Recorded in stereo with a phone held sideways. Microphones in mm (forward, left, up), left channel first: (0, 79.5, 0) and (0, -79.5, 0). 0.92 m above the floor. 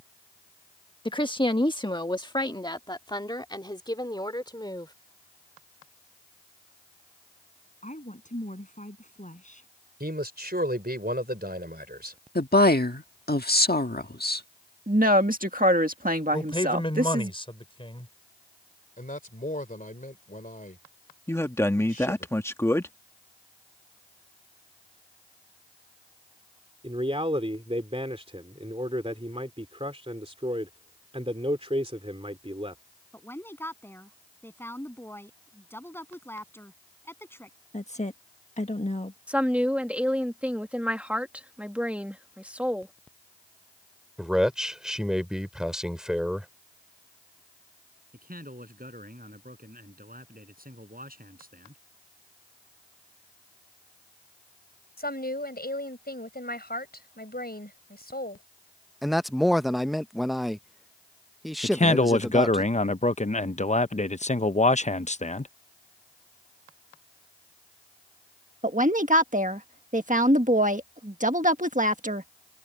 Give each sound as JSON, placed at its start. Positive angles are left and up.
{"t": 1.1, "sound": "a woman speaking", "side_deg": 30}
{"t": 7.8, "sound": "a woman speaking", "side_deg": 50}
{"t": 10.0, "sound": "a man speaking", "side_deg": -80}
{"t": 12.3, "sound": "a woman speaking", "side_deg": 80}
{"t": 14.9, "sound": "a woman speaking", "side_deg": -60}
{"t": 16.3, "sound": "a man speaking", "side_deg": 35}
{"t": 19.0, "sound": "a man speaking", "side_deg": 60}
{"t": 21.3, "sound": "a man speaking", "side_deg": 15}
{"t": 26.8, "sound": "a man speaking", "side_deg": -40}
{"t": 33.1, "sound": "a woman speaking", "side_deg": 15}
{"t": 37.7, "sound": "a woman speaking", "side_deg": 45}
{"t": 39.3, "sound": "a woman speaking", "side_deg": -10}
{"t": 44.2, "sound": "a man speaking", "side_deg": -5}
{"t": 48.1, "sound": "a man speaking", "side_deg": -65}
{"t": 55.0, "sound": "a woman speaking", "side_deg": 75}
{"t": 59.0, "sound": "a man speaking", "side_deg": 0}
{"t": 61.6, "sound": "a man speaking", "side_deg": 45}
{"t": 68.6, "sound": "a woman speaking", "side_deg": -55}